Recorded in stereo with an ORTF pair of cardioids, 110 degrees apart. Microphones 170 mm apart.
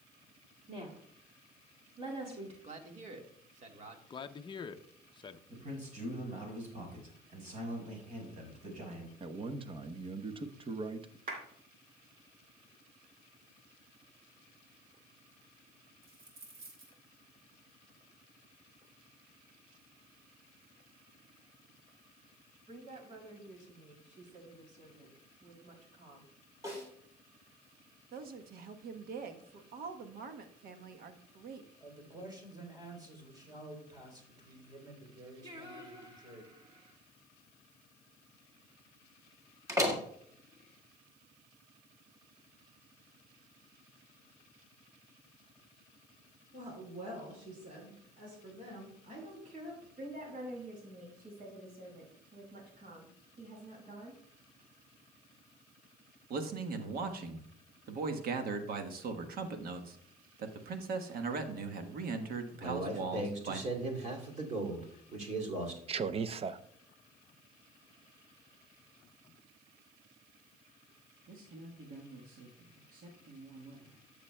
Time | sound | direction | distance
0.7 | a woman speaking | 35° right | 2.5 m
2.6 | a man speaking | 45° right | 1.7 m
4.1 | a man speaking | 30° left | 0.6 m
5.5 | a man speaking | 45° right | 5 m
9.2 | a man speaking | 30° right | 0.9 m
11.3 | a clap | 60° right | 3 m
16.0 | a dropped coin | 65° right | 3 m
22.7 | a woman speaking | 50° right | 3 m
26.6 | a snare drum | 20° right | 5.5 m
28.1 | a woman speaking | 65° right | 1.1 m
31.8 | a man speaking | 25° right | 3.5 m
35.4 | singing | 30° right | 1.5 m
39.7 | a door slam | 20° right | 1.9 m
46.5 | a woman speaking | 50° right | 3.5 m
50.0 | a woman speaking | 60° right | 6 m
56.3 | a man speaking | 65° right | 1.3 m
62.6 | a man speaking | 45° right | 2.5 m
65.9 | a man speaking | 35° right | 0.5 m
71.3 | a man speaking | 60° right | 1.4 m